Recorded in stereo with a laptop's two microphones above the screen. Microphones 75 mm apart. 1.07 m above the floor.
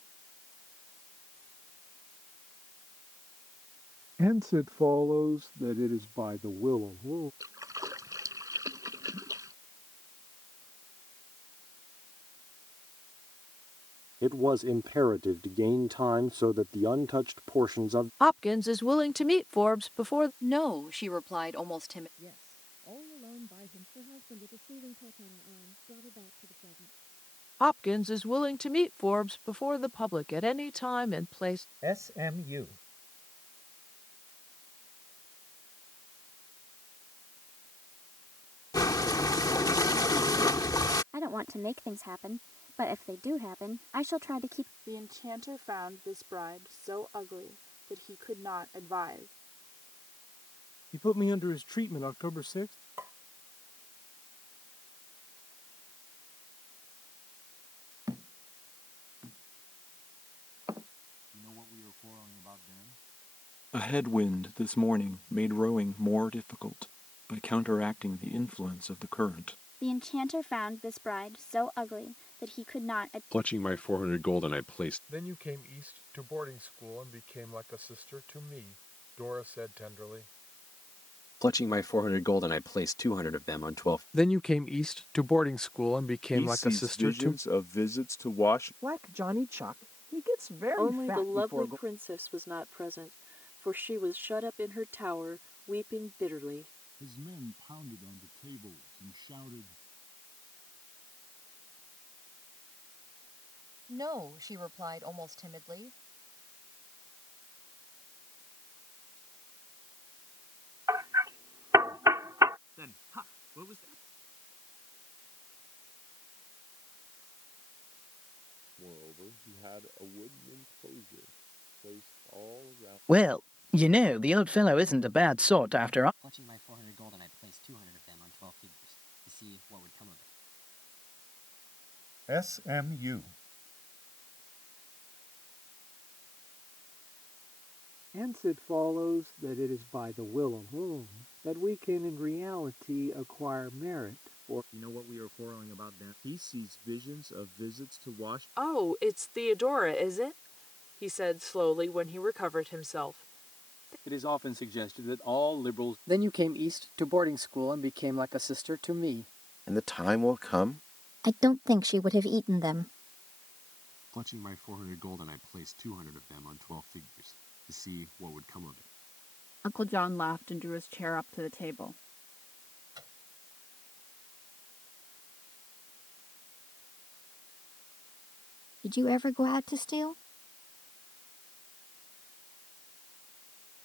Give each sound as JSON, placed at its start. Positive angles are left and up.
{"t": 4.2, "sound": "a man speaking", "side_deg": -40}
{"t": 7.4, "sound": "a splash", "side_deg": -45}
{"t": 14.2, "sound": "a man speaking", "side_deg": -75}
{"t": 18.2, "sound": "a woman speaking", "side_deg": 0}
{"t": 20.4, "sound": "a woman speaking", "side_deg": -5}
{"t": 22.2, "sound": "a woman speaking", "side_deg": -45}
{"t": 23.9, "sound": "a woman speaking", "side_deg": -75}
{"t": 27.6, "sound": "a woman speaking", "side_deg": 10}
{"t": 31.8, "sound": "a man speaking", "side_deg": -45}
{"t": 38.7, "sound": "breathing", "side_deg": 60}
{"t": 41.1, "sound": "a woman speaking", "side_deg": -40}
{"t": 44.9, "sound": "a woman speaking", "side_deg": -55}
{"t": 50.9, "sound": "a man speaking", "side_deg": 65}
{"t": 53.0, "sound": "a pop", "side_deg": -35}
{"t": 58.1, "sound": "a thud", "side_deg": -50}
{"t": 61.3, "sound": "a man speaking", "side_deg": -40}
{"t": 63.7, "sound": "a man speaking", "side_deg": 15}
{"t": 69.8, "sound": "a woman speaking", "side_deg": 10}
{"t": 73.3, "sound": "a man speaking", "side_deg": 15}
{"t": 75.1, "sound": "a man speaking", "side_deg": -20}
{"t": 81.4, "sound": "a man speaking", "side_deg": 50}
{"t": 84.1, "sound": "a man speaking", "side_deg": 10}
{"t": 86.3, "sound": "a man speaking", "side_deg": 40}
{"t": 88.8, "sound": "a man speaking", "side_deg": -40}
{"t": 90.8, "sound": "a woman speaking", "side_deg": -30}
{"t": 97.0, "sound": "a man speaking", "side_deg": -75}
{"t": 103.9, "sound": "a woman speaking", "side_deg": -55}
{"t": 110.9, "sound": "hammering", "side_deg": -50}
{"t": 112.8, "sound": "a man speaking", "side_deg": -30}
{"t": 118.8, "sound": "a man speaking", "side_deg": -80}
{"t": 123.1, "sound": "a man speaking", "side_deg": -15}
{"t": 126.2, "sound": "a man speaking", "side_deg": -85}
{"t": 132.3, "sound": "a man speaking", "side_deg": -50}
{"t": 138.1, "sound": "a man speaking", "side_deg": -35}
{"t": 144.7, "sound": "a man speaking", "side_deg": -50}
{"t": 146.2, "sound": "a man speaking", "side_deg": -70}
{"t": 148.6, "sound": "a woman speaking", "side_deg": -5}
{"t": 154.1, "sound": "a man speaking", "side_deg": 75}
{"t": 156.1, "sound": "a man speaking", "side_deg": -75}
{"t": 159.7, "sound": "a man speaking", "side_deg": 0}
{"t": 161.2, "sound": "a woman speaking", "side_deg": -60}
{"t": 164.1, "sound": "a man speaking", "side_deg": -55}
{"t": 169.6, "sound": "a woman speaking", "side_deg": 30}
{"t": 172.9, "sound": "a microwave", "side_deg": -65}
{"t": 178.8, "sound": "a woman speaking", "side_deg": 75}